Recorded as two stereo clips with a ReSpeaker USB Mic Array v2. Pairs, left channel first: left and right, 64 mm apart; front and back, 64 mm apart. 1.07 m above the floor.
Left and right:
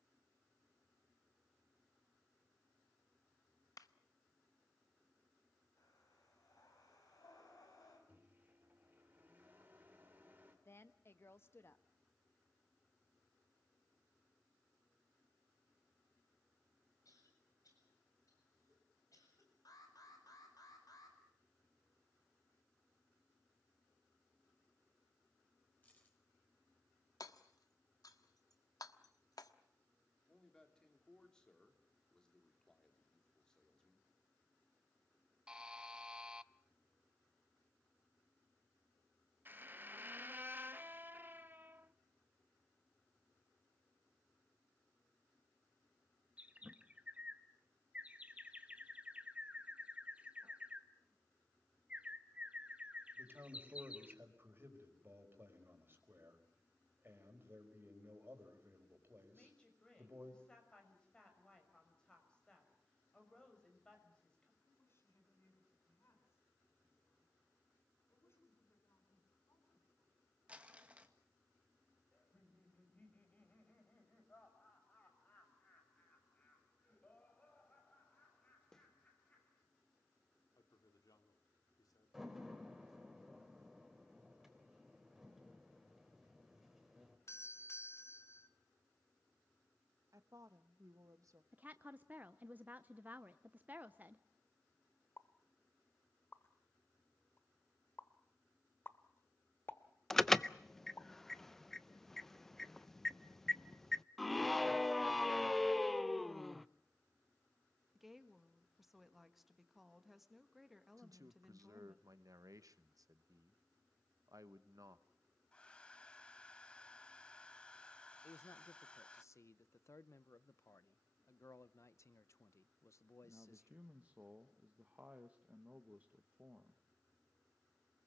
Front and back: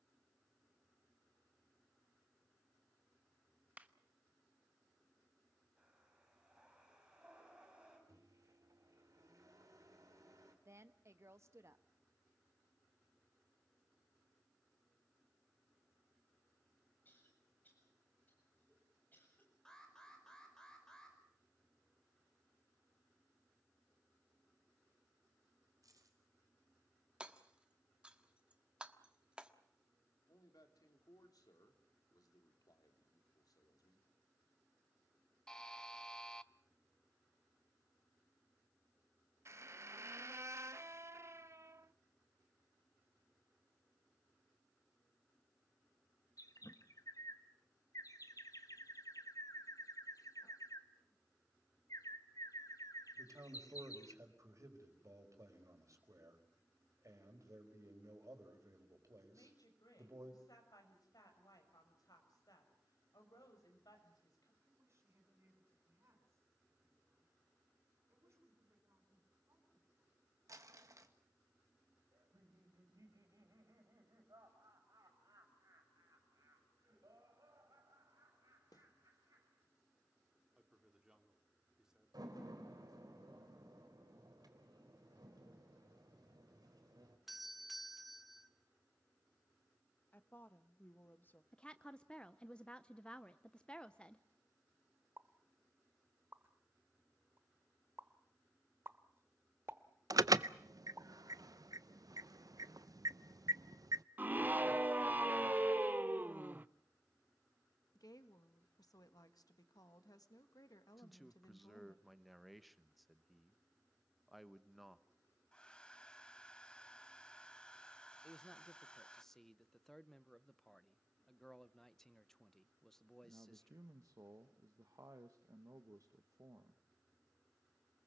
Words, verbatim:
Then a girl stood up. Only about ten cords, sir, was the reply of the youthful salesman. The town authorities had prohibited ball playing on the square, and there being no other available place, Major Grigg, the boy who sat by his fat wife on the top step, arose and buttoned his coat. I wish she had been able to dance, said his wife. I wish we could make our own color. I prefer the jungle, he said. At bottom, we will observe. The cat caught a sparrow and was about to devour it, but the sparrow said, Gay world, for so it likes to be called, has no greater element of enjoyment. To preserve my narration, said he, I would not. It was not difficult to see that the third member of the party, a girl of nineteen or twenty, was the boy's now sister. Now the human soul is the highest and noblest of form.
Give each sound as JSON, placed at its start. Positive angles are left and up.
{"t": 3.8, "sound": "a clap", "azimuth_deg": 115, "distance_m": 1.0}
{"t": 5.8, "sound": "breathing", "azimuth_deg": 105, "distance_m": 6.0}
{"t": 8.1, "sound": "a microwave", "azimuth_deg": -150, "distance_m": 3.0}
{"t": 10.7, "sound": "a woman speaking", "azimuth_deg": 140, "distance_m": 1.2}
{"t": 17.1, "sound": "a cough", "azimuth_deg": 60, "distance_m": 8.0}
{"t": 19.6, "sound": "an alarm", "azimuth_deg": 80, "distance_m": 5.5}
{"t": 25.8, "sound": "keys jangling", "azimuth_deg": 155, "distance_m": 4.0}
{"t": 27.2, "sound": "hammering", "azimuth_deg": 105, "distance_m": 1.3}
{"t": 30.3, "sound": "a man speaking", "azimuth_deg": 10, "distance_m": 3.0}
{"t": 35.5, "sound": "a buzzer", "azimuth_deg": -45, "distance_m": 0.6}
{"t": 39.5, "sound": "a squeak", "azimuth_deg": -145, "distance_m": 0.6}
{"t": 46.4, "sound": "a bird", "azimuth_deg": -20, "distance_m": 1.3}
{"t": 53.2, "sound": "a man speaking", "azimuth_deg": -145, "distance_m": 4.5}
{"t": 59.3, "sound": "a woman speaking", "azimuth_deg": 15, "distance_m": 6.0}
{"t": 64.6, "sound": "a woman speaking", "azimuth_deg": 135, "distance_m": 10.0}
{"t": 70.5, "sound": "crumpling", "azimuth_deg": -160, "distance_m": 1.8}
{"t": 72.1, "sound": "laughter", "azimuth_deg": 155, "distance_m": 6.5}
{"t": 78.7, "sound": "a snare drum", "azimuth_deg": 10, "distance_m": 1.8}
{"t": 80.5, "sound": "a man speaking", "azimuth_deg": 100, "distance_m": 2.5}
{"t": 82.1, "sound": "a door slam", "azimuth_deg": -175, "distance_m": 3.5}
{"t": 87.3, "sound": "a doorbell", "azimuth_deg": 95, "distance_m": 1.7}
{"t": 90.1, "sound": "a woman speaking", "azimuth_deg": -60, "distance_m": 0.9}
{"t": 91.5, "sound": "a woman speaking", "azimuth_deg": -60, "distance_m": 0.6}
{"t": 95.2, "sound": "a pop", "azimuth_deg": 135, "distance_m": 1.1}
{"t": 100.1, "sound": "an alarm", "azimuth_deg": 175, "distance_m": 0.5}
{"t": 104.2, "sound": "a scream", "azimuth_deg": 180, "distance_m": 0.7}
{"t": 108.0, "sound": "a woman speaking", "azimuth_deg": -5, "distance_m": 1.4}
{"t": 111.0, "sound": "a man speaking", "azimuth_deg": -90, "distance_m": 1.1}
{"t": 115.5, "sound": "a hair dryer", "azimuth_deg": 45, "distance_m": 0.9}
{"t": 118.2, "sound": "a man speaking", "azimuth_deg": 85, "distance_m": 0.6}
{"t": 123.2, "sound": "a man speaking", "azimuth_deg": -155, "distance_m": 1.0}